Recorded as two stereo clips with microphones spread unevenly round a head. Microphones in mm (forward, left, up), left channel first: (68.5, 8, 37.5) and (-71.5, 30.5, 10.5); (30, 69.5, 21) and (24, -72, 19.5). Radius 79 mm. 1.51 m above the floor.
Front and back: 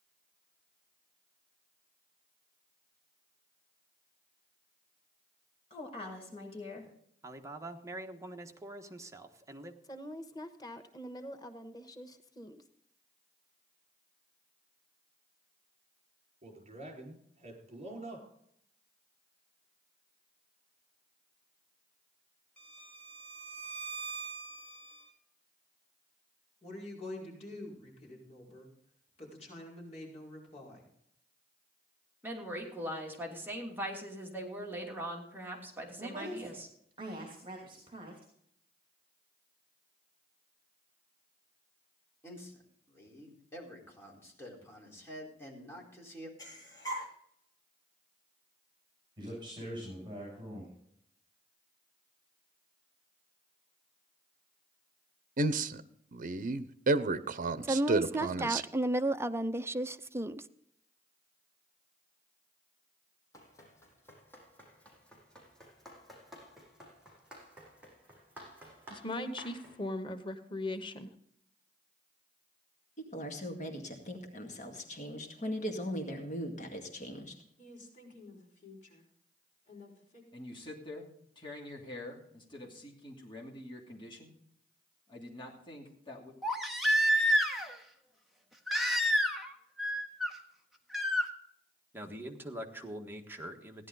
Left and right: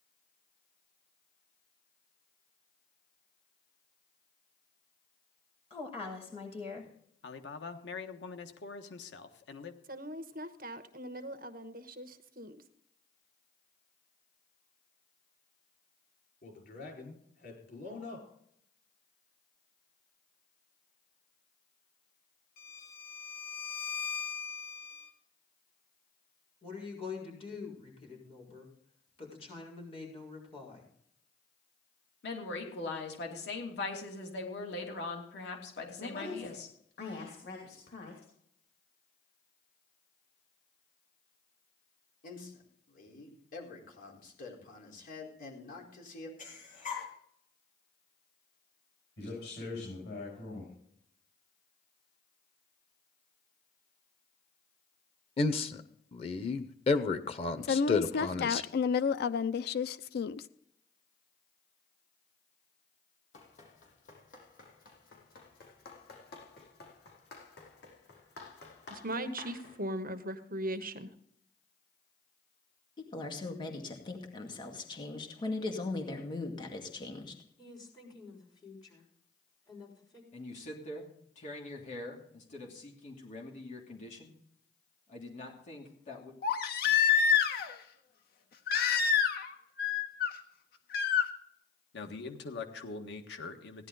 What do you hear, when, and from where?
5.7 s a woman speaking: 40° left, 5.5 m
7.2 s a man speaking: 100° left, 1.3 m
9.8 s a woman speaking: 70° right, 1.1 m
16.4 s a man speaking: 125° left, 5 m
22.6 s a violin: 70° left, 2 m
26.6 s a woman speaking: 35° left, 5 m
32.2 s a woman speaking: 95° left, 3 m
36.0 s a woman speaking: 115° left, 3 m
42.2 s a man speaking: 65° left, 4.5 m
46.4 s breathing: 55° left, 9.5 m
49.2 s a man speaking: 110° left, 7 m
55.4 s a man speaking: 145° left, 0.8 m
57.6 s a woman speaking: 100° left, 0.7 m
63.3 s running footsteps: 55° left, 4 m; by 69.8 s 95° left, 7 m
68.9 s a woman speaking: 70° right, 1.1 m
73.0 s a woman speaking: 30° left, 2 m
77.6 s a woman speaking: 25° left, 5.5 m
80.3 s a man speaking: 50° left, 3 m
86.4 s a baby crying: 80° left, 1.5 m
91.9 s a man speaking: 95° left, 1.7 m